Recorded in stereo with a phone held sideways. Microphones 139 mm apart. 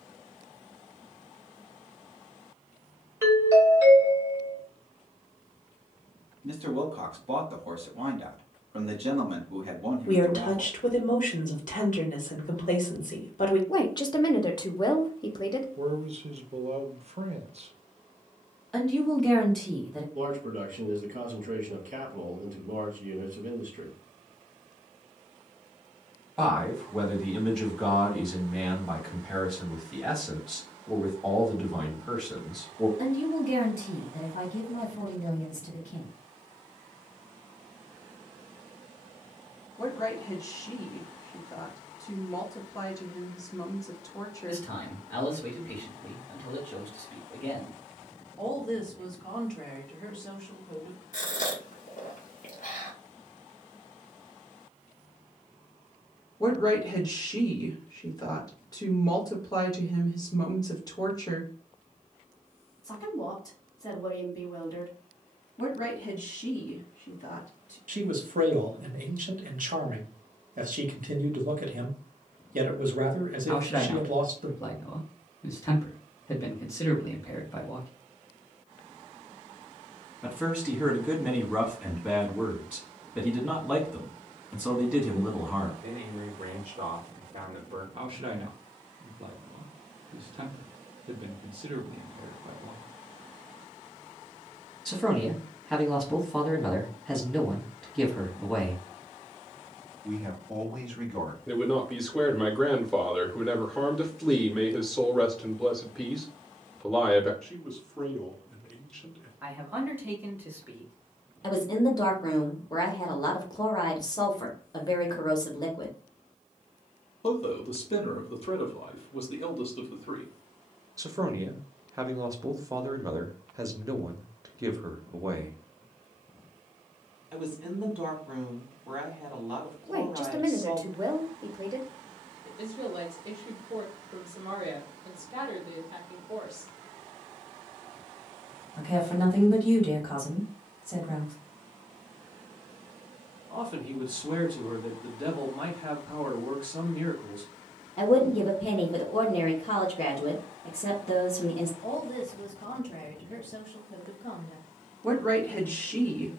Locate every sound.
3.2 s a doorbell: 20° right (ahead or behind), 1.0 m
6.4 s a man speaking: 45° right (ahead or behind), 1.0 m
10.1 s a woman speaking: 65° left (ahead or behind), 0.9 m
13.7 s a woman speaking: 30° left (ahead or behind), 0.5 m
15.8 s a man speaking: 50° right (ahead or behind), 0.5 m
18.7 s a woman speaking: 5° left (ahead or behind), 1.5 m
20.1 s a man speaking: 70° right (ahead or behind), 1.0 m
26.4 s a man speaking: 5° left (ahead or behind), 1.6 m
33.0 s a woman speaking: 60° left (ahead or behind), 1.4 m
39.8 s a woman speaking: 25° left (ahead or behind), 0.8 m
44.5 s a man speaking: 15° left (ahead or behind), 1.2 m
48.4 s a woman speaking: 5° left (ahead or behind), 1.5 m
51.1 s a gasp: 65° left (ahead or behind), 0.9 m
56.4 s a woman speaking: 30° left (ahead or behind), 1.0 m
62.8 s a woman speaking: 25° left (ahead or behind), 1.3 m
65.6 s a woman speaking: 60° left (ahead or behind), 1.0 m
67.9 s a man speaking: 75° right (ahead or behind), 0.9 m
73.5 s a man speaking: 20° left (ahead or behind), 0.8 m
80.2 s a man speaking: centre (ahead or behind), 1.5 m
85.8 s a man speaking: 50° right (ahead or behind), 0.9 m
87.9 s a man speaking: 40° right (ahead or behind), 0.6 m
94.8 s a man speaking: centre (ahead or behind), 1.5 m
100.0 s a man speaking: 5° right (ahead or behind), 1.0 m
101.5 s a man speaking: centre (ahead or behind), 0.7 m
107.4 s a man speaking: 5° left (ahead or behind), 1.2 m
109.4 s a man speaking: 15° right (ahead or behind), 0.7 m
111.4 s a woman speaking: 30° left (ahead or behind), 0.7 m
117.2 s a man speaking: 50° left (ahead or behind), 1.0 m
121.0 s a man speaking: 25° right (ahead or behind), 0.5 m
127.3 s a woman speaking: 5° right (ahead or behind), 1.4 m
129.9 s a woman speaking: 25° right (ahead or behind), 0.6 m
132.4 s a woman speaking: 25° right (ahead or behind), 0.7 m
138.8 s a woman speaking: 5° left (ahead or behind), 1.5 m
143.5 s a man speaking: 25° right (ahead or behind), 1.1 m
148.0 s a woman speaking: 50° left (ahead or behind), 0.7 m
151.8 s a woman speaking: 50° left (ahead or behind), 1.3 m
155.0 s a woman speaking: 15° left (ahead or behind), 0.9 m